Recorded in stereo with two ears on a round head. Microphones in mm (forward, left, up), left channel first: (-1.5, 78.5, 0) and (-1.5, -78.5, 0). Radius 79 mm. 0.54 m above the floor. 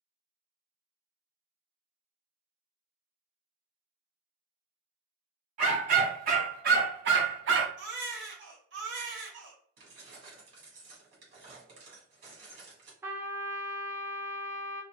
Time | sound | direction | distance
5.6 | a dog barking | 45° right (ahead or behind) | 1.4 m
7.8 | a baby crying | 70° right (ahead or behind) | 1.5 m
9.8 | keys jangling | 70° right (ahead or behind) | 1.8 m
13.0 | a trumpet | 15° right (ahead or behind) | 0.5 m